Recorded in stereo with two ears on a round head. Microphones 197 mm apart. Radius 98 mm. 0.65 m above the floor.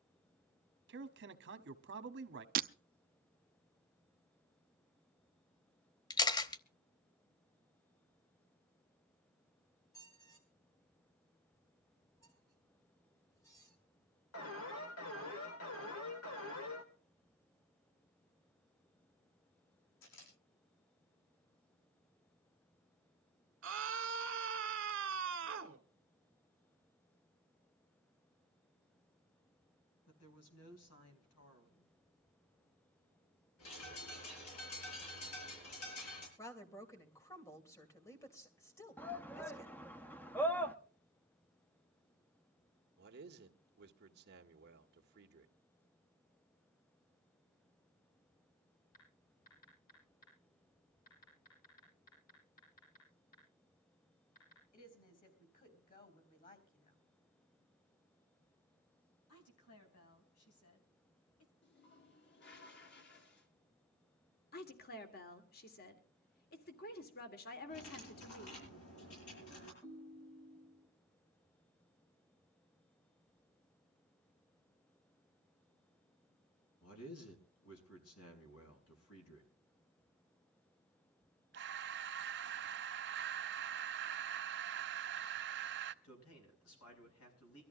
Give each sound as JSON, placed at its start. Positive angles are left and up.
{"t": 0.9, "sound": "a man speaking", "side_deg": -55, "distance_m": 1.3}
{"t": 2.5, "sound": "breaking glass", "side_deg": -40, "distance_m": 0.6}
{"t": 6.1, "sound": "a camera shutter", "side_deg": 20, "distance_m": 0.7}
{"t": 9.9, "sound": "a squeak", "side_deg": 15, "distance_m": 3.5}
{"t": 14.3, "sound": "an alarm", "side_deg": 70, "distance_m": 2.0}
{"t": 20.0, "sound": "a camera shutter", "side_deg": 65, "distance_m": 7.5}
{"t": 23.6, "sound": "a scream", "side_deg": -55, "distance_m": 2.5}
{"t": 30.1, "sound": "a woman speaking", "side_deg": 80, "distance_m": 4.0}
{"t": 33.6, "sound": "a bird", "side_deg": 85, "distance_m": 7.0}
{"t": 36.4, "sound": "a woman speaking", "side_deg": 15, "distance_m": 2.5}
{"t": 39.0, "sound": "a shout", "side_deg": 10, "distance_m": 1.0}
{"t": 43.0, "sound": "a man speaking", "side_deg": -50, "distance_m": 1.5}
{"t": 48.9, "sound": "typing on a keyboard", "side_deg": 40, "distance_m": 9.5}
{"t": 54.7, "sound": "a woman speaking", "side_deg": 45, "distance_m": 4.5}
{"t": 59.3, "sound": "a woman speaking", "side_deg": 75, "distance_m": 4.5}
{"t": 61.6, "sound": "a toilet flushing", "side_deg": 55, "distance_m": 3.0}
{"t": 64.5, "sound": "a woman speaking", "side_deg": 45, "distance_m": 2.0}
{"t": 67.7, "sound": "cutlery clinking", "side_deg": 80, "distance_m": 8.5}
{"t": 69.8, "sound": "a ringtone", "side_deg": 20, "distance_m": 3.0}
{"t": 76.8, "sound": "a man speaking", "side_deg": 75, "distance_m": 5.0}
{"t": 81.5, "sound": "breathing", "side_deg": -55, "distance_m": 0.7}
{"t": 86.0, "sound": "a man speaking", "side_deg": 80, "distance_m": 6.5}